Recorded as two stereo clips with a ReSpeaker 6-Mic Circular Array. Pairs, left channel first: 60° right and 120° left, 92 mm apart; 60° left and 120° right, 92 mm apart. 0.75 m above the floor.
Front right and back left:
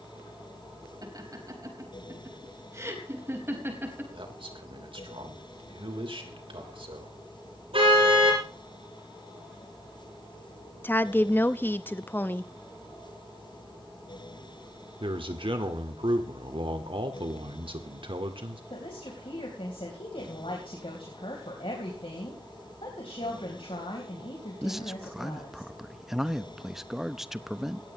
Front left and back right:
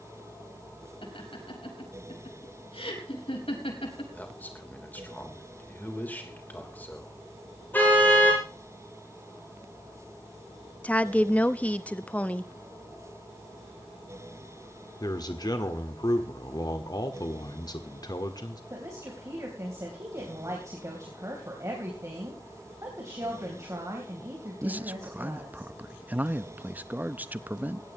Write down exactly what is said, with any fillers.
That one's coming in strong. Who is she? Talk so. Tad gave no heed to the pony. There is a general improvement along all the lines of intelligence. But Mister Peterkin said he didn't like to go to her for everything. Let the children try and eat their dinner. This is private property, and I have placed guards to prevent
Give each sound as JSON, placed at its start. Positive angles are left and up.
{"t": 1.0, "sound": "laughter", "azimuth_deg": 75, "distance_m": 4.0}
{"t": 4.1, "sound": "a man speaking", "azimuth_deg": 130, "distance_m": 3.0}
{"t": 7.7, "sound": "a car horn", "azimuth_deg": 130, "distance_m": 9.0}
{"t": 10.8, "sound": "a woman speaking", "azimuth_deg": -5, "distance_m": 0.7}
{"t": 15.0, "sound": "a man speaking", "azimuth_deg": 105, "distance_m": 1.6}
{"t": 18.7, "sound": "a woman speaking", "azimuth_deg": -65, "distance_m": 3.5}
{"t": 24.6, "sound": "a man speaking", "azimuth_deg": -160, "distance_m": 0.5}